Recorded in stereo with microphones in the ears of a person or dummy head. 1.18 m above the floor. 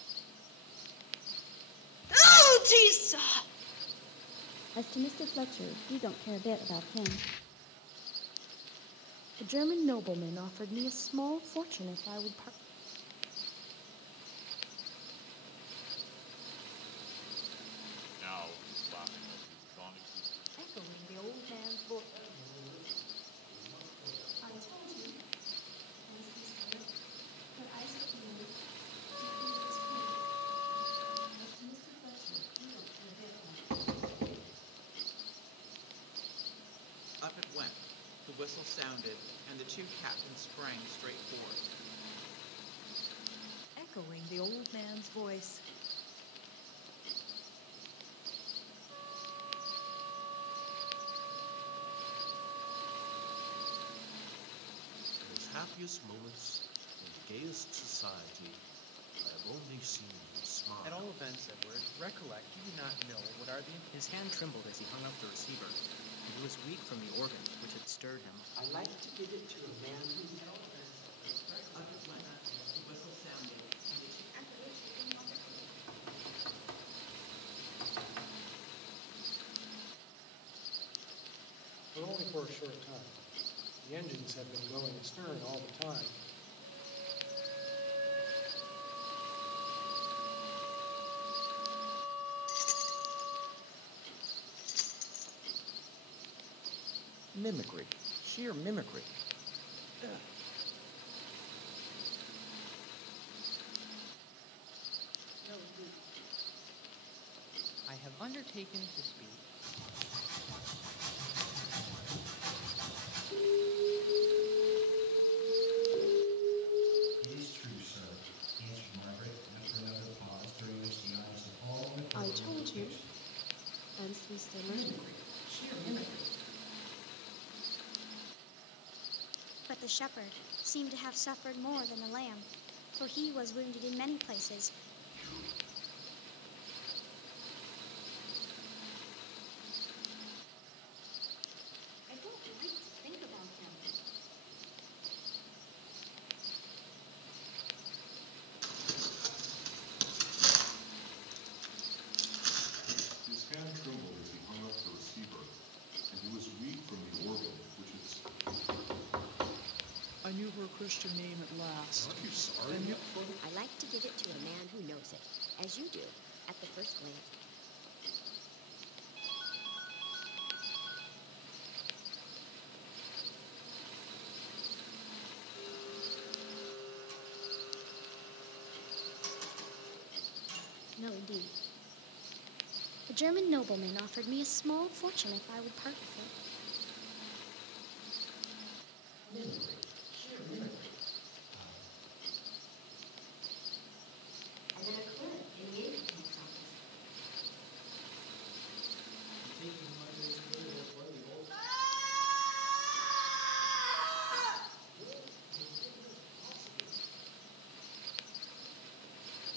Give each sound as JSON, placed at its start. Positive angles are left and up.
{"t": 2.0, "sound": "a shout", "side_deg": 15, "distance_m": 1.4}
{"t": 4.8, "sound": "a woman speaking", "side_deg": 20, "distance_m": 0.6}
{"t": 7.0, "sound": "a gunshot", "side_deg": 55, "distance_m": 0.7}
{"t": 9.4, "sound": "a woman speaking", "side_deg": -15, "distance_m": 0.5}
{"t": 18.2, "sound": "a man speaking", "side_deg": -10, "distance_m": 1.4}
{"t": 20.6, "sound": "a woman speaking", "side_deg": 10, "distance_m": 1.8}
{"t": 22.1, "sound": "a man speaking", "side_deg": -45, "distance_m": 4.5}
{"t": 24.4, "sound": "a woman speaking", "side_deg": -70, "distance_m": 7.0}
{"t": 29.1, "sound": "a flute", "side_deg": -10, "distance_m": 3.5}
{"t": 31.4, "sound": "a woman speaking", "side_deg": -85, "distance_m": 8.0}
{"t": 33.7, "sound": "knocking", "side_deg": -65, "distance_m": 1.9}
{"t": 37.2, "sound": "a woman speaking", "side_deg": -70, "distance_m": 1.5}
{"t": 43.8, "sound": "a woman speaking", "side_deg": 70, "distance_m": 0.8}
{"t": 48.9, "sound": "a flute", "side_deg": -30, "distance_m": 0.7}
{"t": 55.2, "sound": "a man speaking", "side_deg": -75, "distance_m": 1.1}
{"t": 60.8, "sound": "a man speaking", "side_deg": -15, "distance_m": 1.2}
{"t": 63.9, "sound": "a man speaking", "side_deg": 75, "distance_m": 0.7}
{"t": 68.6, "sound": "a woman speaking", "side_deg": -80, "distance_m": 4.0}
{"t": 70.4, "sound": "a man speaking", "side_deg": -85, "distance_m": 7.5}
{"t": 71.7, "sound": "a woman speaking", "side_deg": -80, "distance_m": 9.0}
{"t": 74.3, "sound": "a woman speaking", "side_deg": -55, "distance_m": 5.5}
{"t": 75.7, "sound": "knocking", "side_deg": -85, "distance_m": 3.0}
{"t": 81.9, "sound": "a man speaking", "side_deg": 5, "distance_m": 2.5}
{"t": 86.6, "sound": "a flute", "side_deg": -45, "distance_m": 9.0}
{"t": 88.5, "sound": "a flute", "side_deg": -65, "distance_m": 9.0}
{"t": 92.5, "sound": "keys jangling", "side_deg": 50, "distance_m": 0.5}
{"t": 97.3, "sound": "a man speaking", "side_deg": -20, "distance_m": 0.8}
{"t": 100.0, "sound": "a gasp", "side_deg": -35, "distance_m": 0.7}
{"t": 105.3, "sound": "a woman speaking", "side_deg": -85, "distance_m": 3.5}
{"t": 107.9, "sound": "a man speaking", "side_deg": 5, "distance_m": 0.7}
{"t": 109.6, "sound": "sawing", "side_deg": -55, "distance_m": 9.0}
{"t": 113.3, "sound": "an alarm", "side_deg": -25, "distance_m": 6.0}
{"t": 117.2, "sound": "a man speaking", "side_deg": -45, "distance_m": 7.5}
{"t": 122.1, "sound": "a woman speaking", "side_deg": 30, "distance_m": 1.5}
{"t": 124.7, "sound": "a man speaking", "side_deg": -85, "distance_m": 9.0}
{"t": 129.7, "sound": "a woman speaking", "side_deg": 60, "distance_m": 0.5}
{"t": 135.1, "sound": "whispering", "side_deg": -65, "distance_m": 5.0}
{"t": 142.1, "sound": "a woman speaking", "side_deg": -45, "distance_m": 3.0}
{"t": 148.6, "sound": "crumpling", "side_deg": -60, "distance_m": 3.5}
{"t": 153.3, "sound": "a man speaking", "side_deg": -80, "distance_m": 7.5}
{"t": 158.2, "sound": "knocking", "side_deg": -25, "distance_m": 1.9}
{"t": 160.2, "sound": "a woman speaking", "side_deg": -45, "distance_m": 0.5}
{"t": 162.0, "sound": "a man speaking", "side_deg": -60, "distance_m": 2.5}
{"t": 163.4, "sound": "a woman speaking", "side_deg": -50, "distance_m": 0.7}
{"t": 169.2, "sound": "a ringtone", "side_deg": -80, "distance_m": 5.5}
{"t": 175.5, "sound": "a blender", "side_deg": -75, "distance_m": 7.0}
{"t": 180.9, "sound": "a woman speaking", "side_deg": 45, "distance_m": 1.2}
{"t": 183.1, "sound": "a woman speaking", "side_deg": -65, "distance_m": 0.5}
{"t": 189.2, "sound": "a man speaking", "side_deg": -25, "distance_m": 8.0}
{"t": 191.5, "sound": "breathing", "side_deg": -75, "distance_m": 3.0}
{"t": 194.8, "sound": "a woman speaking", "side_deg": -80, "distance_m": 8.5}
{"t": 199.4, "sound": "a man speaking", "side_deg": -85, "distance_m": 7.5}
{"t": 201.5, "sound": "a shout", "side_deg": -70, "distance_m": 4.0}
{"t": 204.9, "sound": "a man speaking", "side_deg": -35, "distance_m": 6.0}